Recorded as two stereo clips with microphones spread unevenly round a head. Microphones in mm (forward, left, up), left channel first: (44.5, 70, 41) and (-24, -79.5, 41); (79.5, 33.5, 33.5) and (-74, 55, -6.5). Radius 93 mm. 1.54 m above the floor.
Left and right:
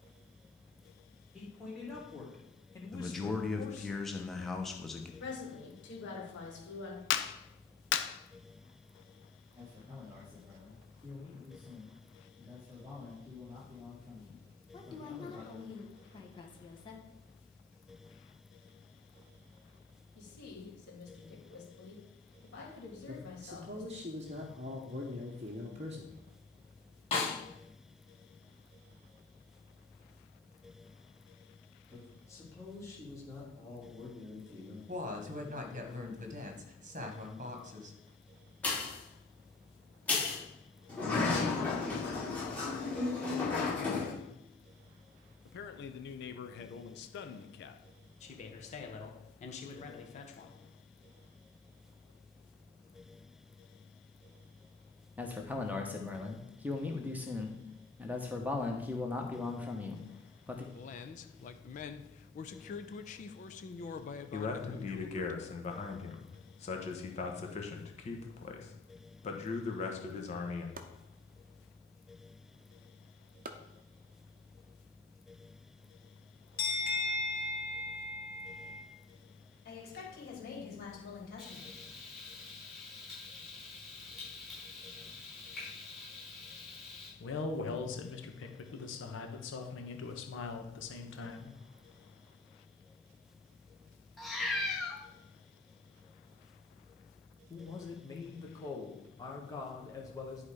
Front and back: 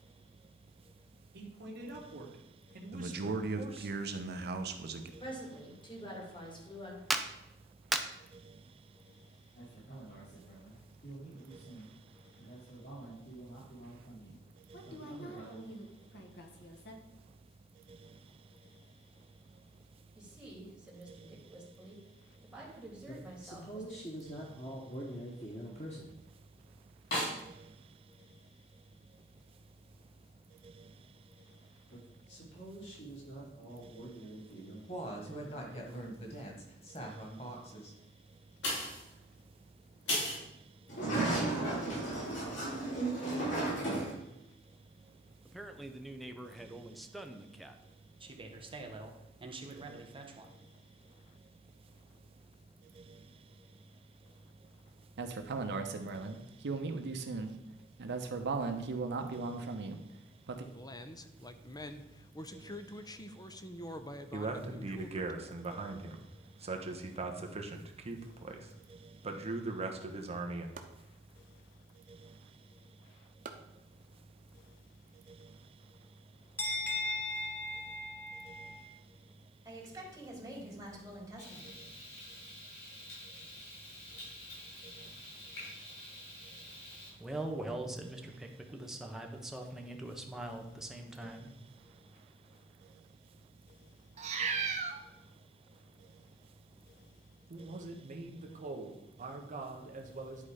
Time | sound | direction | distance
1.3 | a man speaking | 160° left | 2.5 m
2.9 | a man speaking | 155° left | 1.0 m
5.2 | a woman speaking | 55° left | 3 m
7.1 | a clap | 80° left | 0.8 m
9.6 | a man speaking | 45° right | 3.5 m
14.7 | a woman speaking | straight ahead | 1.6 m
20.1 | a woman speaking | 90° left | 3 m
23.1 | a man speaking | 60° right | 0.9 m
27.1 | a snare drum | 10° left | 4 m
31.9 | a man speaking | 10° right | 4 m
34.9 | a woman speaking | 70° right | 1.4 m
38.6 | a pop | 15° right | 3 m
40.9 | a sliding door | 15° right | 4.5 m
45.5 | a man speaking | 85° left | 0.7 m
48.2 | a man speaking | 115° left | 1.4 m
55.2 | a man speaking | 165° left | 1.0 m
60.7 | a man speaking | 35° left | 0.6 m
64.3 | a man speaking | 120° left | 1.2 m
70.8 | chopping | 150° right | 0.7 m
76.6 | a bell | 50° left | 1.5 m
79.7 | a woman speaking | 100° left | 3.5 m
81.4 | frying | 25° right | 4.5 m
87.2 | a man speaking | 80° left | 1.3 m
94.2 | a cat meowing | 155° left | 0.9 m
97.5 | a man speaking | 135° left | 1.1 m